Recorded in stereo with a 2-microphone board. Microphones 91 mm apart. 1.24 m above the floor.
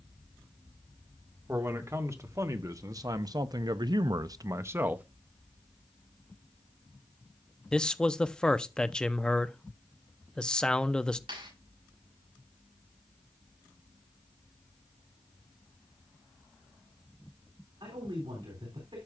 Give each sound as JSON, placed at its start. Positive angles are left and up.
{"t": 1.5, "sound": "a man speaking", "side_deg": -30, "distance_m": 1.6}
{"t": 7.7, "sound": "a man speaking", "side_deg": 10, "distance_m": 0.6}
{"t": 11.3, "sound": "a clap", "side_deg": -65, "distance_m": 7.5}
{"t": 17.8, "sound": "a man speaking", "side_deg": -75, "distance_m": 3.0}